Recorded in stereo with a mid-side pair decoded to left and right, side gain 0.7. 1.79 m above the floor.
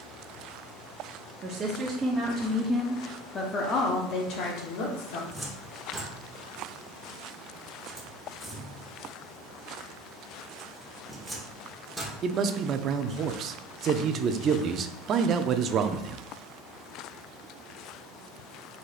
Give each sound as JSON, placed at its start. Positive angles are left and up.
{"t": 1.4, "sound": "a woman speaking", "azimuth_deg": -30, "distance_m": 1.2}
{"t": 5.3, "sound": "a cupboard door", "azimuth_deg": -5, "distance_m": 1.3}
{"t": 12.2, "sound": "a man speaking", "azimuth_deg": -40, "distance_m": 0.6}